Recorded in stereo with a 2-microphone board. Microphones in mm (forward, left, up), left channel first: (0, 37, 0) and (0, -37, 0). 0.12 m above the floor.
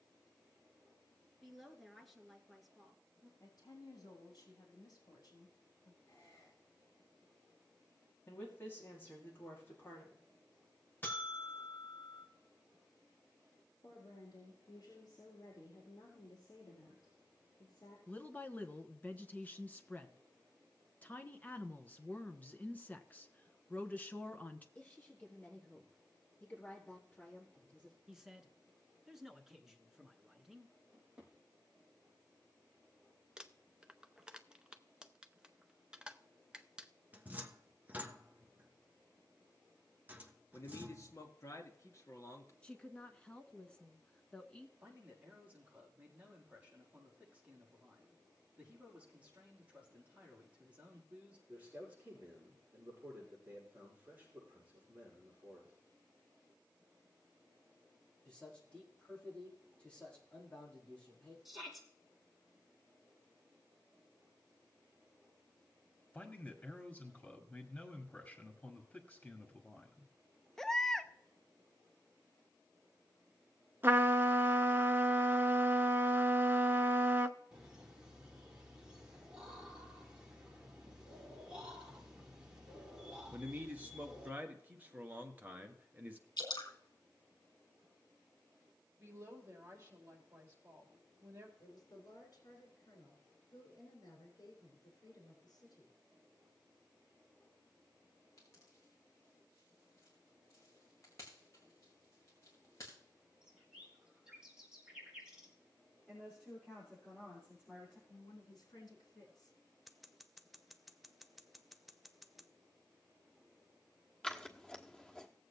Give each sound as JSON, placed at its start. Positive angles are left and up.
{"t": 1.4, "sound": "a woman speaking", "side_deg": 0, "distance_m": 2.0}
{"t": 3.4, "sound": "a woman speaking", "side_deg": 65, "distance_m": 4.0}
{"t": 6.1, "sound": "a squeak", "side_deg": 45, "distance_m": 6.5}
{"t": 8.3, "sound": "a woman speaking", "side_deg": 30, "distance_m": 5.5}
{"t": 11.0, "sound": "a buzzer", "side_deg": 30, "distance_m": 4.0}
{"t": 13.8, "sound": "a woman speaking", "side_deg": 55, "distance_m": 4.5}
{"t": 18.1, "sound": "a woman speaking", "side_deg": 25, "distance_m": 1.1}
{"t": 24.8, "sound": "a woman speaking", "side_deg": 25, "distance_m": 4.0}
{"t": 28.1, "sound": "a man speaking", "side_deg": -5, "distance_m": 1.3}
{"t": 30.9, "sound": "a drawer", "side_deg": -10, "distance_m": 4.5}
{"t": 33.4, "sound": "crumpling", "side_deg": -10, "distance_m": 0.7}
{"t": 37.1, "sound": "a cupboard door", "side_deg": -20, "distance_m": 1.2}
{"t": 40.5, "sound": "a man speaking", "side_deg": 45, "distance_m": 2.0}
{"t": 42.6, "sound": "a woman speaking", "side_deg": 15, "distance_m": 1.2}
{"t": 44.8, "sound": "a man speaking", "side_deg": -20, "distance_m": 5.0}
{"t": 51.5, "sound": "a man speaking", "side_deg": -15, "distance_m": 6.0}
{"t": 58.2, "sound": "a man speaking", "side_deg": 15, "distance_m": 5.5}
{"t": 61.5, "sound": "a shout", "side_deg": 0, "distance_m": 5.0}
{"t": 66.1, "sound": "a man speaking", "side_deg": 20, "distance_m": 1.7}
{"t": 70.6, "sound": "a baby crying", "side_deg": 5, "distance_m": 0.7}
{"t": 73.8, "sound": "a trumpet", "side_deg": -25, "distance_m": 0.7}
{"t": 77.5, "sound": "laughter", "side_deg": -10, "distance_m": 4.0}
{"t": 83.3, "sound": "a man speaking", "side_deg": -20, "distance_m": 1.7}
{"t": 86.4, "sound": "dripping", "side_deg": 75, "distance_m": 2.5}
{"t": 89.0, "sound": "a woman speaking", "side_deg": -30, "distance_m": 4.0}
{"t": 91.6, "sound": "a woman speaking", "side_deg": 60, "distance_m": 6.5}
{"t": 98.4, "sound": "a pop", "side_deg": 45, "distance_m": 4.5}
{"t": 103.4, "sound": "a bird", "side_deg": -10, "distance_m": 4.5}
{"t": 106.1, "sound": "a woman speaking", "side_deg": 10, "distance_m": 5.5}
{"t": 108.1, "sound": "a woman speaking", "side_deg": 65, "distance_m": 5.0}
{"t": 109.9, "sound": "scissors", "side_deg": 0, "distance_m": 0.7}
{"t": 114.2, "sound": "scissors", "side_deg": 10, "distance_m": 1.2}